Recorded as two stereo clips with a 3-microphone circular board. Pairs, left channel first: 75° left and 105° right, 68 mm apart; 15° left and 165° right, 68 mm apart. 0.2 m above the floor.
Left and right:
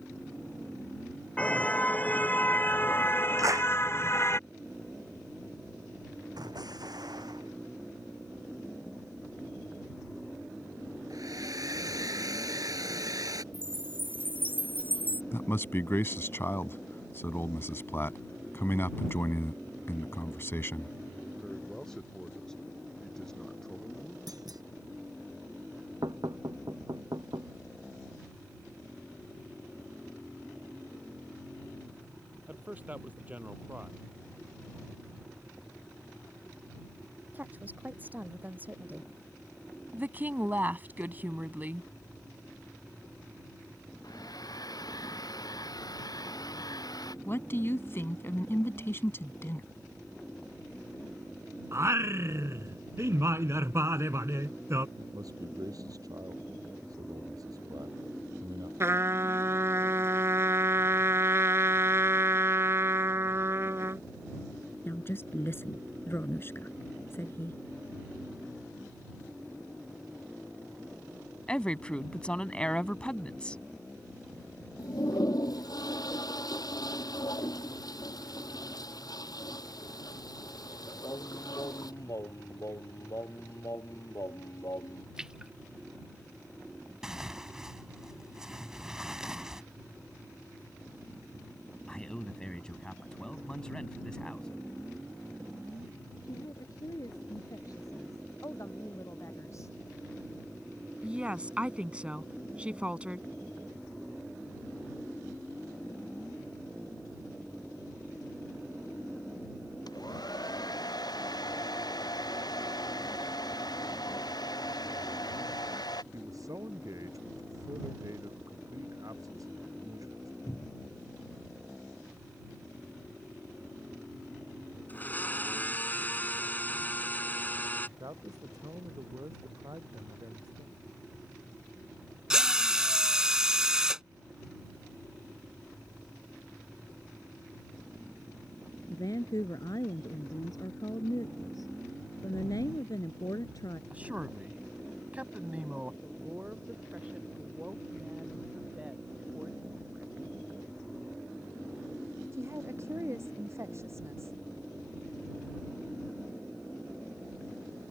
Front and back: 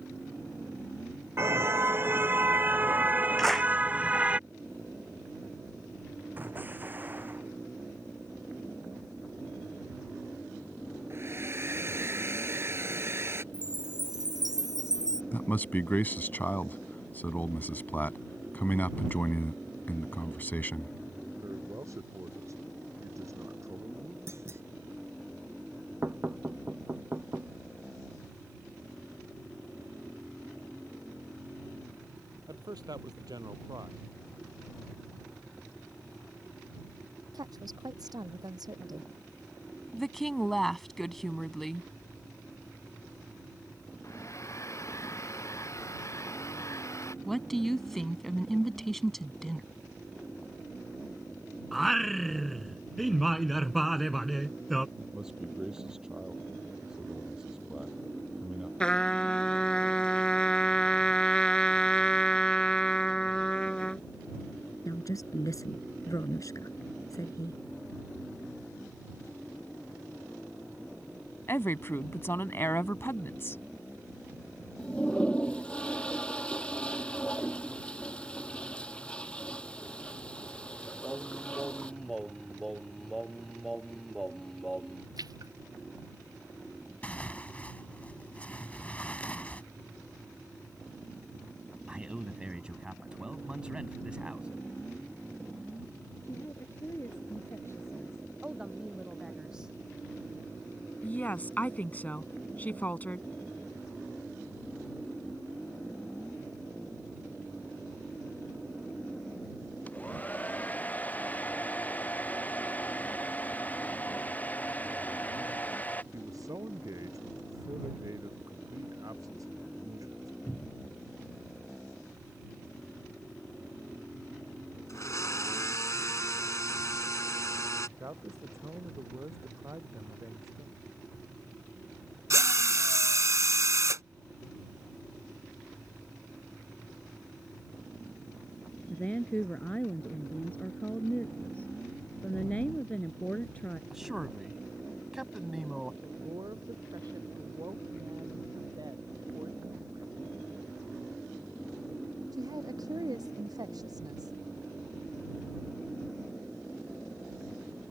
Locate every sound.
1.4 s a car horn: 145° left; by 4.4 s 125° left
3.4 s a clap: 70° right
6.4 s an explosion: 105° right
11.1 s a hair dryer: 120° right
13.5 s a chime: 165° right
15.3 s a man speaking: 55° left
21.4 s a man speaking: 155° left
24.3 s a clunk: 115° right
26.0 s knocking: 105° right
32.5 s a man speaking: 170° right
37.3 s a woman speaking: 170° right
39.9 s a woman speaking: 65° right
44.0 s a hair dryer: 55° left
47.2 s a woman speaking: 100° left
51.7 s singing: 75° right
55.0 s a man speaking: 85° right
58.8 s a trumpet: 60° right
64.8 s a woman speaking: 25° left
71.5 s a woman speaking: 10° left
74.8 s a toilet flushing: 90° left
81.0 s singing: 105° left
85.2 s a splash: 175° left
87.0 s tearing paper: 30° right
91.9 s a man speaking: 140° left
96.2 s a woman speaking: 60° left
98.4 s a woman speaking: 115° left
101.0 s a woman speaking: 40° right
109.9 s a hair dryer: 80° left
116.1 s a man speaking: 135° right
120.5 s a cupboard door: 80° left
124.9 s a blender: 20° left
128.0 s a man speaking: 125° right
132.3 s a drill: straight behind
138.9 s a woman speaking: 85° left
143.9 s a man speaking: 95° right
146.0 s a woman speaking: 175° right
152.3 s a woman speaking: 150° right